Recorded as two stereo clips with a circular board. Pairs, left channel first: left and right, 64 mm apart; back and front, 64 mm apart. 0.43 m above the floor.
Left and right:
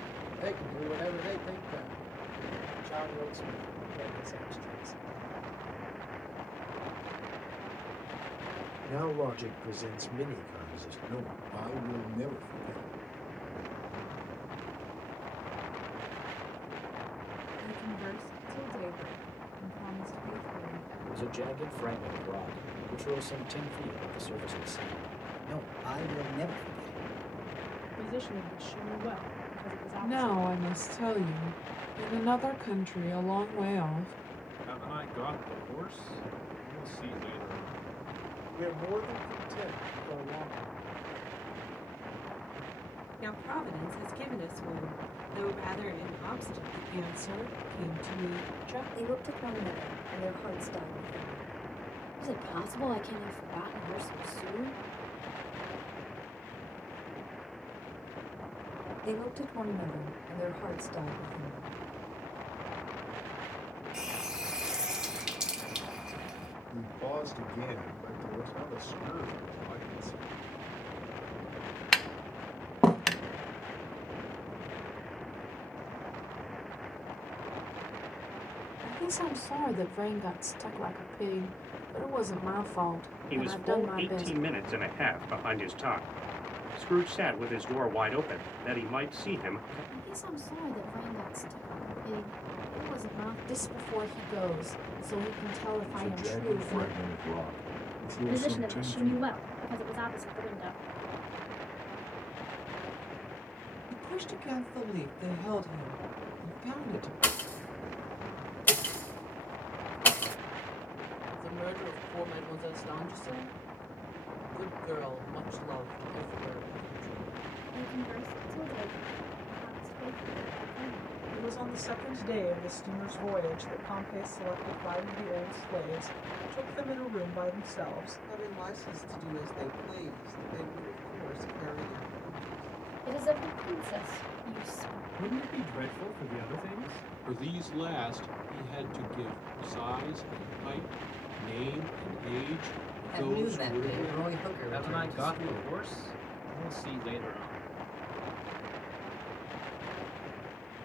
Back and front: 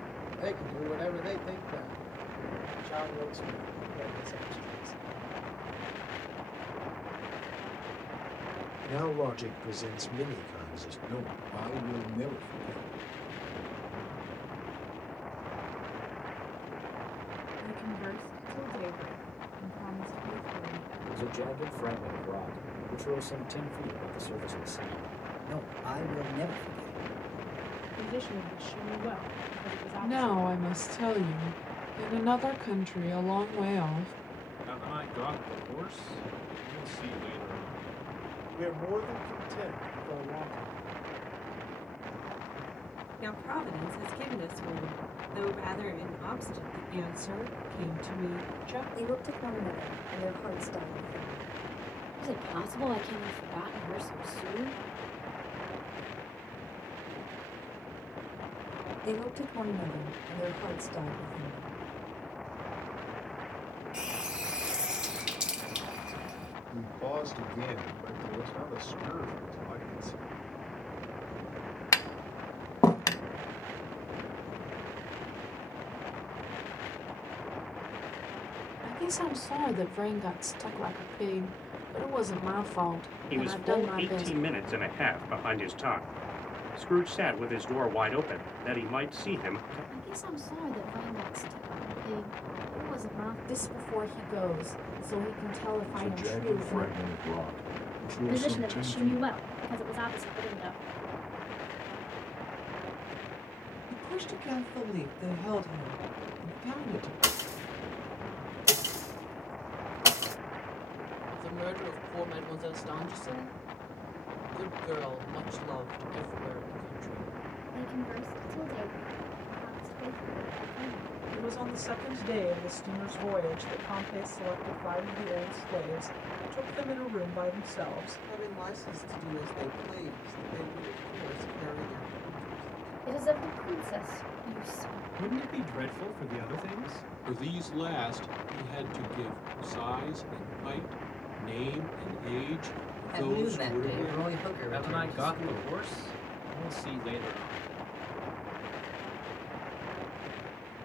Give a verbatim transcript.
They can do whatever they think of. John Wilkesman read his extras. Now Logic presents mini cons. No, I will never forget. They conversed till daybreak and promised faithfully. It was a jagged fragment of rock, which rose some ten feet above the surface of the sea. No, I will never forget. The position of the shore well, because it was opposite. Now I must tell you, in another country a long way off. Have I got the horse? We'll see later on. We are more than content with our walking. Now Providence has given us one, though rather an obstinate answer came to me just. They looked at one another, and their hearts died within them. Is it possible I can have forgotten her so soon? They looked at one another, and their hearts died within them. We paused again, but there was not a stir from the audience. I guess I'm sorry that Vrain got stuck like a pig, but it wasn't my fault. He was full eighteen minutes and a half behind his time. Scrooge sat with his door wide open, that he might see him. I guess I'm sorry that Vrain got stuck like a pig. It wasn't my this before he goes, so he can tell if I am true. Fragment of rock. The position of the shoe knew well, because it was opposite the window. He pushed against the leaf that held him, and found it. The murder of poor Mademoiselle Stangerson? Good girl, much loved everywhere in the country. They conversed till daybreak, and promised faithfully. It was on the second day of the steamer's voyage that Pompey selected five of the old slaves, took them in a room by themselves, having license to do as they pleased. They would, of course, carry their orders. It is of the princess, you speak. Wouldn't it be dreadful for the other things? For these last, he had to give size and height, name and age. I knew that day Roy Hooker haven't I got the horse? We'll see later on.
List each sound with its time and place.
0.4 s a man speaking: 60° right, 1.4 m
2.8 s a man speaking: 120° left, 1.7 m
8.9 s a man speaking: 80° right, 0.9 m
11.1 s a man speaking: 130° right, 1.0 m
17.6 s a woman speaking: 125° left, 1.8 m
21.1 s a man speaking: 175° left, 1.2 m
25.5 s a man speaking: 10° right, 0.9 m
27.9 s a woman speaking: 145° left, 0.7 m
30.0 s a woman speaking: 115° left, 0.8 m
34.7 s a man speaking: 70° left, 0.8 m
38.5 s a man speaking: 50° right, 0.8 m
43.2 s a woman speaking: 140° left, 1.3 m
46.7 s a woman speaking: 50° right, 1.2 m
49.0 s a woman speaking: 140° left, 1.4 m
52.2 s a woman speaking: 65° left, 1.1 m
59.0 s a woman speaking: 145° left, 1.7 m
63.9 s a running tap: 35° right, 0.7 m
66.7 s a man speaking: 120° left, 1.4 m
71.9 s tapping: 175° left, 0.5 m
78.8 s a woman speaking: 95° left, 1.2 m
83.3 s a man speaking: 50° right, 0.7 m
89.9 s a woman speaking: 65° left, 1.3 m
93.5 s a woman speaking: 175° left, 1.0 m
95.8 s a man speaking: 100° left, 1.3 m
98.2 s a woman speaking: 75° right, 0.7 m
103.9 s a woman speaking: 130° left, 1.4 m
107.2 s a pop: 35° left, 0.7 m
111.3 s a woman speaking: 90° left, 1.4 m
117.7 s a woman speaking: 45° left, 1.2 m
121.3 s a woman speaking: 40° left, 1.6 m
128.3 s a woman speaking: 145° left, 1.8 m
133.1 s a woman speaking: 145° right, 1.3 m
135.2 s a man speaking: 85° left, 0.8 m
137.3 s a man speaking: 115° right, 0.9 m
143.1 s a man speaking: 135° left, 1.8 m
144.7 s a man speaking: 70° left, 0.8 m